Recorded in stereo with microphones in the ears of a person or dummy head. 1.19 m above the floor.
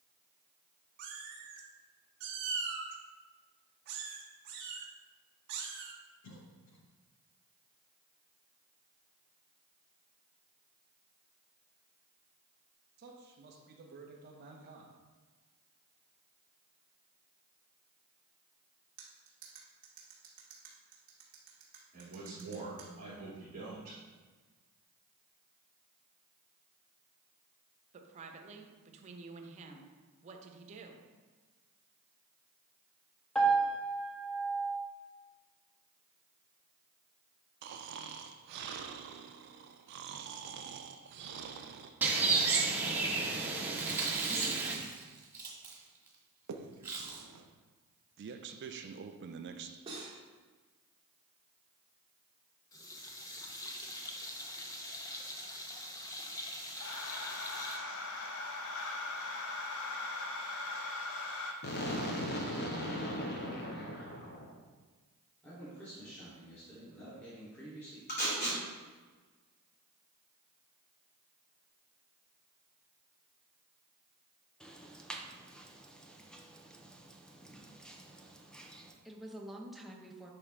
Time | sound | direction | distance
1.0 | a cat meowing | 55° right (ahead or behind) | 1.0 m
6.2 | a cough | 85° left | 1.1 m
13.0 | a man speaking | 50° right (ahead or behind) | 1.0 m
19.0 | cutlery clinking | 45° right (ahead or behind) | 1.5 m
21.9 | a man speaking | 45° right (ahead or behind) | 2.5 m
27.9 | a woman speaking | 35° right (ahead or behind) | 1.0 m
33.4 | a piano | centre (ahead or behind) | 1.1 m
37.6 | snoring | 60° right (ahead or behind) | 0.5 m
42.0 | a bird | 5° right (ahead or behind) | 1.1 m
43.8 | chewing | 10° right (ahead or behind) | 1.6 m
46.5 | a finger snap | 85° right | 0.7 m
48.2 | a man speaking | 55° right (ahead or behind) | 0.6 m
49.9 | cutlery clinking | 25° right (ahead or behind) | 1.5 m
52.7 | a running tap | 20° left (ahead or behind) | 0.7 m
56.8 | breathing | 70° left (ahead or behind) | 0.7 m
61.6 | an explosion | 45° left (ahead or behind) | 0.9 m
65.4 | a man speaking | 10° left (ahead or behind) | 3 m
68.1 | tape being pulled | 45° left (ahead or behind) | 1.7 m
74.6 | ticking | 5° left (ahead or behind) | 0.6 m
79.0 | a woman speaking | centre (ahead or behind) | 0.9 m